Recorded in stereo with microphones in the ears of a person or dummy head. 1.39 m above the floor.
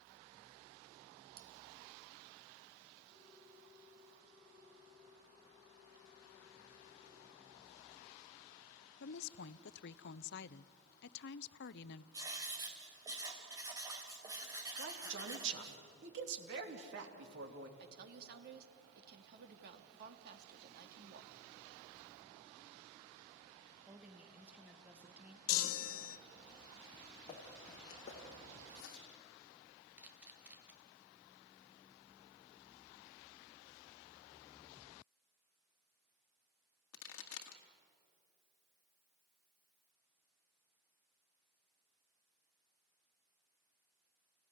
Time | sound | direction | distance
1.4 | cutlery clinking | 55° right (ahead or behind) | 1.8 m
3.1 | a ringtone | 55° right (ahead or behind) | 9.5 m
9.0 | a woman speaking | 60° left (ahead or behind) | 0.6 m
12.1 | writing | 20° right (ahead or behind) | 2.5 m
14.8 | a man speaking | 70° right (ahead or behind) | 3 m
17.8 | a woman speaking | 60° right (ahead or behind) | 2 m
23.9 | a woman speaking | 10° right (ahead or behind) | 1.5 m
25.5 | a chime | 85° left | 1.2 m
26.9 | footsteps | 20° left (ahead or behind) | 3 m
30.0 | a camera shutter | 5° right (ahead or behind) | 0.8 m
36.9 | a pop | 80° left | 1.8 m